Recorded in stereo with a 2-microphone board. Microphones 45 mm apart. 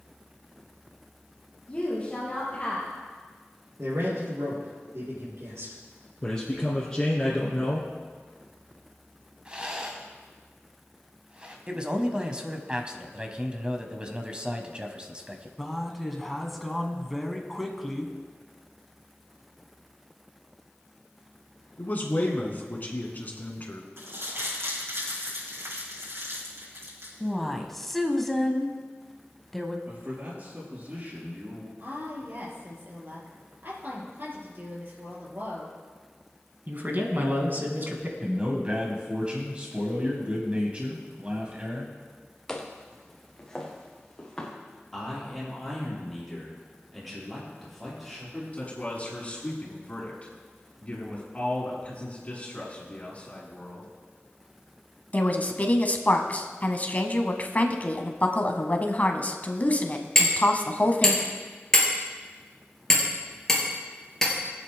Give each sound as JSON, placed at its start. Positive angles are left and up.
{"t": 1.7, "sound": "a woman speaking", "side_deg": 30, "distance_m": 4.0}
{"t": 3.8, "sound": "a man speaking", "side_deg": -70, "distance_m": 4.5}
{"t": 6.2, "sound": "a man speaking", "side_deg": 20, "distance_m": 2.5}
{"t": 9.4, "sound": "a rattle", "side_deg": -25, "distance_m": 1.8}
{"t": 11.7, "sound": "a man speaking", "side_deg": -20, "distance_m": 1.4}
{"t": 15.6, "sound": "a man speaking", "side_deg": 0, "distance_m": 1.9}
{"t": 21.8, "sound": "a man speaking", "side_deg": 40, "distance_m": 2.5}
{"t": 24.0, "sound": "crumpling", "side_deg": -85, "distance_m": 5.0}
{"t": 27.2, "sound": "a woman speaking", "side_deg": 5, "distance_m": 1.2}
{"t": 29.9, "sound": "a man speaking", "side_deg": -50, "distance_m": 4.0}
{"t": 31.8, "sound": "a woman speaking", "side_deg": -50, "distance_m": 4.0}
{"t": 36.7, "sound": "a man speaking", "side_deg": -45, "distance_m": 2.5}
{"t": 38.2, "sound": "a man speaking", "side_deg": -25, "distance_m": 1.7}
{"t": 42.5, "sound": "footsteps", "side_deg": 15, "distance_m": 2.5}
{"t": 44.9, "sound": "a man speaking", "side_deg": 0, "distance_m": 6.0}
{"t": 48.5, "sound": "a man speaking", "side_deg": 30, "distance_m": 5.5}
{"t": 55.1, "sound": "a woman speaking", "side_deg": 35, "distance_m": 1.3}
{"t": 60.1, "sound": "hammering", "side_deg": 10, "distance_m": 4.0}